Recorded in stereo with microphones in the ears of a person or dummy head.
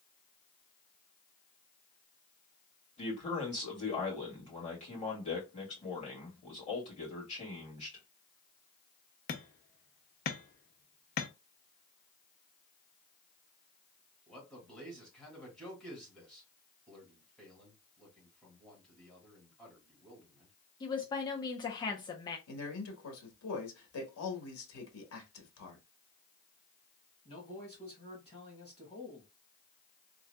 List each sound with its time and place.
3.0 s a man speaking: 30° left (ahead or behind), 2.5 m
9.3 s hammering: 55° left (ahead or behind), 0.7 m
14.3 s a man speaking: centre (ahead or behind), 2 m
20.8 s a woman speaking: 20° left (ahead or behind), 0.7 m
22.5 s a man speaking: 75° left (ahead or behind), 1.4 m
27.2 s a man speaking: 25° left (ahead or behind), 1.9 m